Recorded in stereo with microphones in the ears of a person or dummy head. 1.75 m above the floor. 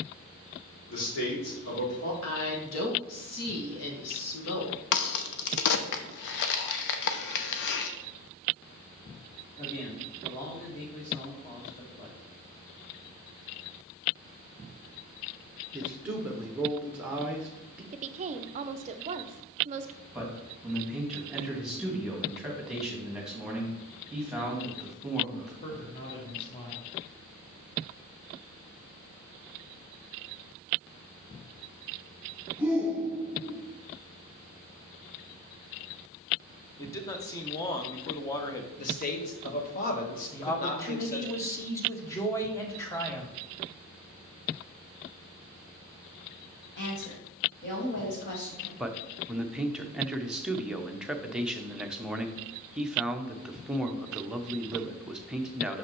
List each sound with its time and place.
0.9 s a man speaking: 75° left (ahead or behind), 3 m
2.2 s a woman speaking: 75° left (ahead or behind), 1.7 m
4.9 s a crack: 60° left (ahead or behind), 0.5 m
9.6 s a man speaking: 30° left (ahead or behind), 1.7 m
15.7 s a man speaking: 5° right (ahead or behind), 0.9 m
17.9 s a woman speaking: 40° right (ahead or behind), 0.5 m
20.1 s a man speaking: 5° right (ahead or behind), 1.9 m
25.6 s a man speaking: 30° left (ahead or behind), 1.5 m
32.6 s a shout: 10° right (ahead or behind), 1.7 m
36.8 s a man speaking: 20° left (ahead or behind), 0.9 m
38.8 s a man speaking: 45° left (ahead or behind), 1.4 m
40.3 s a man speaking: 15° left (ahead or behind), 1.1 m
46.8 s a woman speaking: 55° left (ahead or behind), 1.8 m
48.8 s a man speaking: 5° right (ahead or behind), 0.6 m